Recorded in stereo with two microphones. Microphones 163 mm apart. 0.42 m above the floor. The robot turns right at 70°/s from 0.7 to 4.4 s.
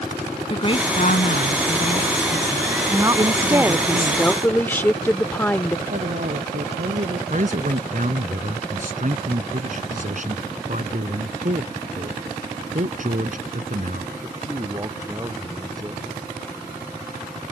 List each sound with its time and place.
0.5 s a woman speaking: 35° left; by 4.2 s 85° right
3.2 s a woman speaking: 65° right; by 5.8 s 25° left
5.9 s a woman speaking: 70° right (ahead or behind)
7.3 s a man speaking: 55° right (ahead or behind)
14.2 s a man speaking: 25° right (ahead or behind)